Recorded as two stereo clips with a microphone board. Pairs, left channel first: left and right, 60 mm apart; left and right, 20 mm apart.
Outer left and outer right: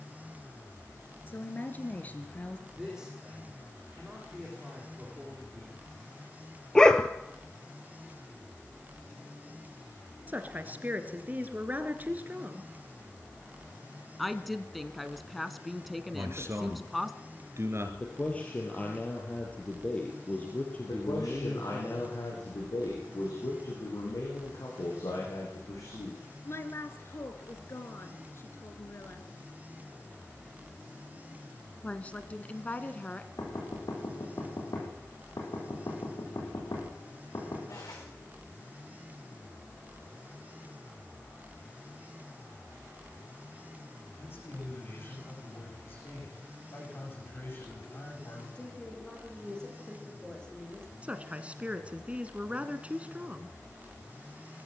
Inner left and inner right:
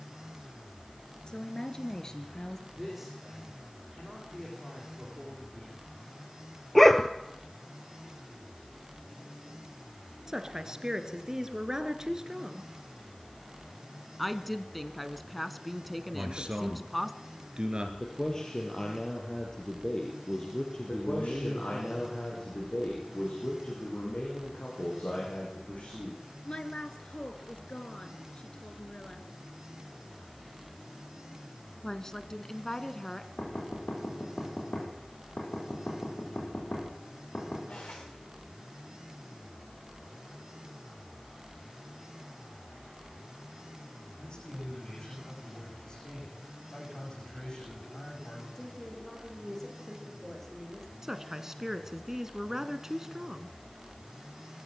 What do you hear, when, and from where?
1.3 s a woman speaking: 35° left (ahead or behind), 1.9 m; by 2.6 s 20° left (ahead or behind), 2.5 m
2.7 s a man speaking: 10° right (ahead or behind), 8.5 m
6.8 s a dog barking: 10° left (ahead or behind), 1.1 m
10.3 s a woman speaking: 30° right (ahead or behind), 1.9 m
14.2 s a woman speaking: centre (ahead or behind), 1.0 m
16.1 s a man speaking: 45° right (ahead or behind), 2.5 m
18.0 s a man speaking: 25° left (ahead or behind), 3 m
20.9 s a man speaking: 80° left, 7 m
26.4 s a woman speaking: 45° left (ahead or behind), 2 m
31.8 s a woman speaking: 25° left (ahead or behind), 1.1 m
33.4 s knocking: 75° left (ahead or behind), 6 m
37.7 s cutlery clinking: 75° left (ahead or behind), 7.5 m
44.2 s a man speaking: 40° left (ahead or behind), 10 m
48.5 s a woman speaking: 15° left (ahead or behind), 7 m
51.0 s a woman speaking: 20° right (ahead or behind), 1.2 m